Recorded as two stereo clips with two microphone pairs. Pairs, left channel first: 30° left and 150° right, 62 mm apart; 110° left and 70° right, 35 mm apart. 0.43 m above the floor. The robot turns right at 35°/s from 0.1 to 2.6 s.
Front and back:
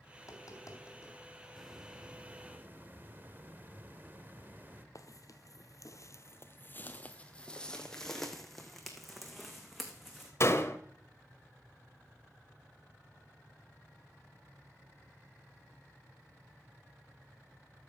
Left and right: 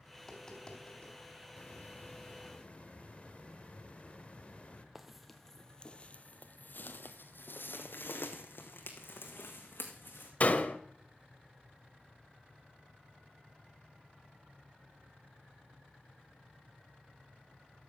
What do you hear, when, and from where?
0.1 s tapping: 30° left, 3 m; by 1.2 s 65° left, 3 m
1.6 s a hiss: 120° left, 1.0 m; by 4.8 s 155° left, 1.0 m
5.0 s footsteps: 10° left, 0.9 m; by 10.3 s 125° left, 2.5 m
10.4 s a door slam: 70° left, 1.0 m